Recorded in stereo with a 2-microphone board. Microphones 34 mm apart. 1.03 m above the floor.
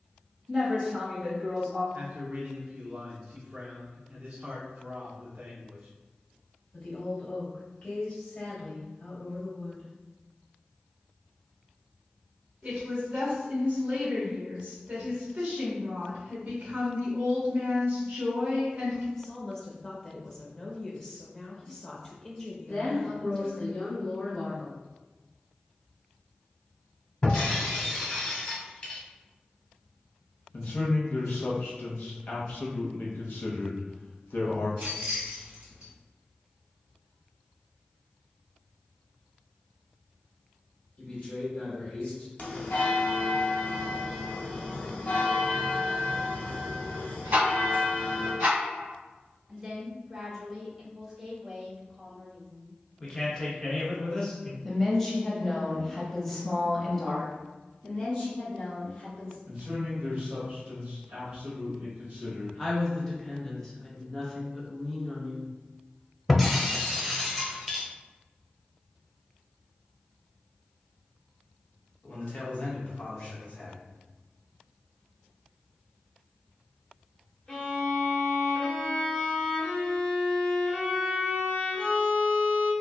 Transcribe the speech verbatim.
Never tell me that girls After reading a few lines, he frowned, and his heart throbbed with anguish. The old oak gazed sadly out over the wood. It was thus in his later years that his fishing rod had become the old man's joy and Saul must have thought that it was of no use, so now he sought to injure the Then up rose the young Lord Largo. Concerning their substance absolutely considered, there are He betrayed neither haste Then, gradually, impulse gave way to calmer reason. We can't take any of it with us? The men she had known had been small and dark. The men she had known had been... Concerning their substance absolutely considered. I was the dependent. I did nothing but lean on you. When the tale was ended, the father shook his head.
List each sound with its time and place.
0.5 s a woman speaking: 5° right (ahead or behind), 1.8 m
1.9 s a man speaking: 45° right (ahead or behind), 0.8 m
6.7 s a woman speaking: 45° left (ahead or behind), 1.9 m
12.6 s a woman speaking: 45° right (ahead or behind), 1.7 m
19.2 s a woman speaking: 20° left (ahead or behind), 0.8 m
22.7 s a woman speaking: 50° left (ahead or behind), 1.6 m
27.2 s breaking glass: 30° left (ahead or behind), 1.1 m
30.5 s a man speaking: 65° left (ahead or behind), 0.8 m
34.8 s keys jangling: 60° right (ahead or behind), 1.8 m
41.0 s a man speaking: 45° left (ahead or behind), 1.8 m
42.4 s a bell: 45° left (ahead or behind), 0.7 m
47.3 s ticking: 60° right (ahead or behind), 1.1 m
49.5 s a woman speaking: 5° right (ahead or behind), 1.6 m
53.0 s a man speaking: 20° left (ahead or behind), 1.1 m
54.6 s a woman speaking: 10° left (ahead or behind), 1.0 m
57.8 s a woman speaking: 30° left (ahead or behind), 1.9 m
59.5 s a man speaking: 50° right (ahead or behind), 1.7 m
62.6 s a woman speaking: 15° left (ahead or behind), 1.1 m
66.3 s breaking glass: centre (ahead or behind), 0.8 m
72.0 s a man speaking: 60° left (ahead or behind), 1.2 m
77.5 s a violin: 25° left (ahead or behind), 1.2 m